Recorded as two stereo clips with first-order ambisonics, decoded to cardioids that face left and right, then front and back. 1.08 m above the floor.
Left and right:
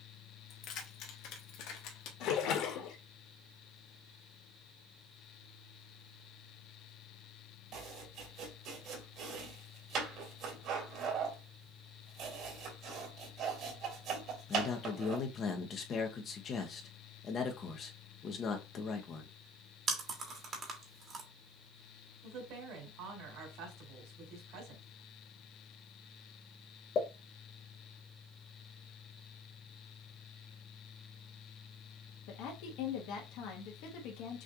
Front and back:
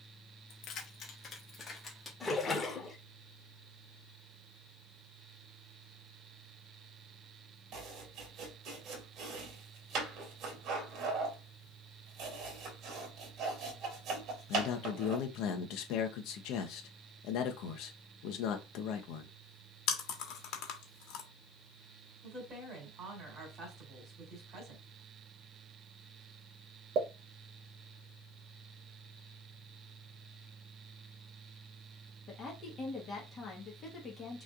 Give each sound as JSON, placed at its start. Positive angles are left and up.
{"t": 0.5, "sound": "keys jangling", "azimuth_deg": 45, "distance_m": 1.1}
{"t": 2.2, "sound": "a splash", "azimuth_deg": 75, "distance_m": 1.1}
{"t": 7.7, "sound": "chopping", "azimuth_deg": -135, "distance_m": 2.5}
{"t": 14.5, "sound": "a man speaking", "azimuth_deg": 30, "distance_m": 1.0}
{"t": 19.9, "sound": "chewing", "azimuth_deg": -25, "distance_m": 1.3}
{"t": 22.2, "sound": "a woman speaking", "azimuth_deg": -125, "distance_m": 3.0}
{"t": 26.9, "sound": "a pop", "azimuth_deg": 140, "distance_m": 1.3}
{"t": 32.3, "sound": "a woman speaking", "azimuth_deg": 65, "distance_m": 1.4}